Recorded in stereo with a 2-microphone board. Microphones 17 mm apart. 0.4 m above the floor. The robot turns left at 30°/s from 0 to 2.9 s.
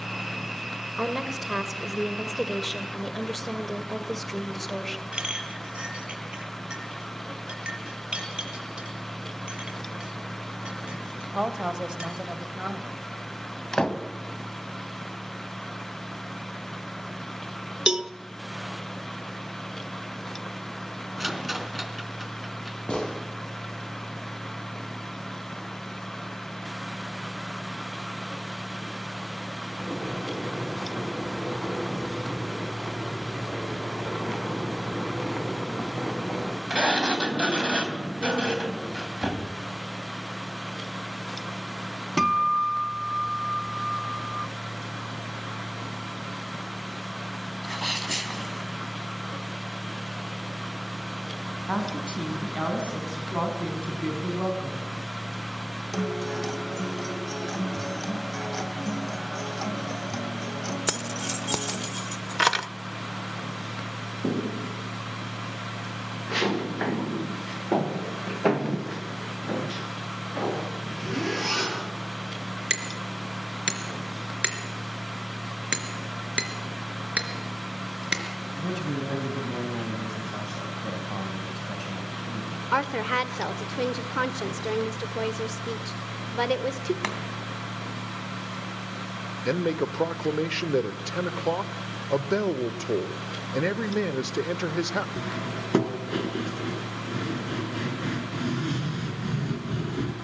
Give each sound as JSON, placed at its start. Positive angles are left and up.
{"t": 1.0, "sound": "a woman speaking", "azimuth_deg": -145, "distance_m": 2.0}
{"t": 5.1, "sound": "a clink", "side_deg": -75, "distance_m": 5.0}
{"t": 11.3, "sound": "a woman speaking", "side_deg": -45, "distance_m": 2.5}
{"t": 13.7, "sound": "a door slam", "side_deg": 50, "distance_m": 2.5}
{"t": 17.9, "sound": "a cowbell", "side_deg": -40, "distance_m": 0.9}
{"t": 21.2, "sound": "a rattle", "side_deg": -15, "distance_m": 3.0}
{"t": 22.9, "sound": "a gunshot", "side_deg": 80, "distance_m": 10.0}
{"t": 29.8, "sound": "boiling", "side_deg": -25, "distance_m": 4.5}
{"t": 36.7, "sound": "a sliding door", "side_deg": -65, "distance_m": 3.5}
{"t": 42.2, "sound": "a guitar", "side_deg": -20, "distance_m": 1.3}
{"t": 47.6, "sound": "a sneeze", "side_deg": -45, "distance_m": 3.0}
{"t": 51.7, "sound": "a woman speaking", "side_deg": -70, "distance_m": 3.5}
{"t": 55.9, "sound": "a guitar", "side_deg": 30, "distance_m": 1.3}
{"t": 60.9, "sound": "keys jangling", "side_deg": 20, "distance_m": 0.6}
{"t": 64.2, "sound": "footsteps", "side_deg": -45, "distance_m": 2.0}
{"t": 70.8, "sound": "a zipper", "side_deg": 50, "distance_m": 9.5}
{"t": 72.7, "sound": "hammering", "side_deg": -75, "distance_m": 3.5}
{"t": 78.5, "sound": "a man speaking", "side_deg": 50, "distance_m": 3.0}
{"t": 82.7, "sound": "a woman speaking", "side_deg": 35, "distance_m": 1.1}
{"t": 87.0, "sound": "chopping", "side_deg": -30, "distance_m": 3.0}
{"t": 89.5, "sound": "a man speaking", "side_deg": -10, "distance_m": 0.9}
{"t": 95.2, "sound": "cutlery clinking", "side_deg": -20, "distance_m": 3.0}